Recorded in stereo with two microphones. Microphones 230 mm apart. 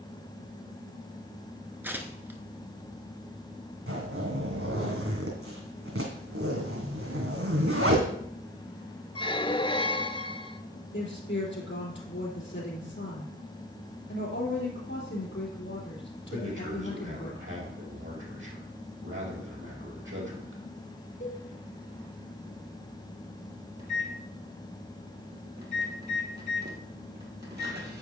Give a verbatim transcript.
Their spirits are gone toward the setting sun and are already crossing the great waters to the Miniatures have a habit of larger rather than a matter of judgment.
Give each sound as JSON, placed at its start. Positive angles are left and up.
{"t": 1.8, "sound": "tearing paper", "side_deg": -10, "distance_m": 0.9}
{"t": 3.9, "sound": "a zipper", "side_deg": -70, "distance_m": 2.5}
{"t": 9.2, "sound": "a squeak", "side_deg": 25, "distance_m": 0.5}
{"t": 10.9, "sound": "a woman speaking", "side_deg": 50, "distance_m": 3.5}
{"t": 16.3, "sound": "a man speaking", "side_deg": -60, "distance_m": 4.5}
{"t": 21.2, "sound": "a cowbell", "side_deg": 50, "distance_m": 3.5}
{"t": 23.8, "sound": "a microwave", "side_deg": -45, "distance_m": 2.0}